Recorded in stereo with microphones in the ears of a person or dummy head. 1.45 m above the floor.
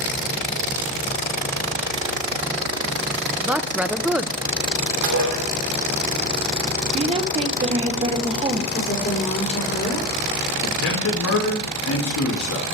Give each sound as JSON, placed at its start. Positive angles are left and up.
{"t": 3.4, "sound": "a woman speaking", "side_deg": -10, "distance_m": 0.6}
{"t": 5.0, "sound": "dishes clattering", "side_deg": -75, "distance_m": 3.0}
{"t": 6.9, "sound": "a woman speaking", "side_deg": -30, "distance_m": 1.3}
{"t": 8.7, "sound": "a woman speaking", "side_deg": 40, "distance_m": 5.0}
{"t": 10.6, "sound": "a man speaking", "side_deg": 80, "distance_m": 2.0}